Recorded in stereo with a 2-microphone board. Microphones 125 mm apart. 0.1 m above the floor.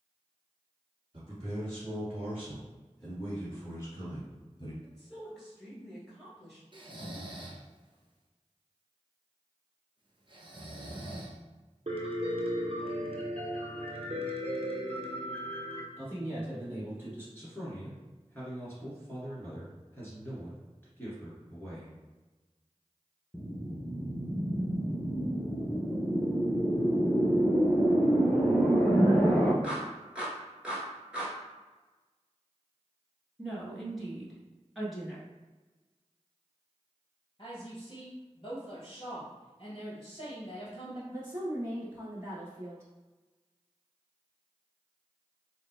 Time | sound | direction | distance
1.1 | a man speaking | 35° right (ahead or behind) | 1.9 m
4.8 | a woman speaking | 5° left (ahead or behind) | 1.4 m
6.7 | snoring | 40° right (ahead or behind) | 0.9 m
11.9 | a piano | 55° right (ahead or behind) | 0.7 m
16.0 | a man speaking | 20° right (ahead or behind) | 1.9 m
17.4 | a man speaking | 15° left (ahead or behind) | 1.9 m
23.3 | a whoosh | 10° left (ahead or behind) | 0.7 m
29.6 | a clap | 10° right (ahead or behind) | 1.2 m
33.4 | a woman speaking | centre (ahead or behind) | 1.2 m
37.4 | a woman speaking | 35° left (ahead or behind) | 1.6 m
41.1 | a woman speaking | 25° right (ahead or behind) | 1.5 m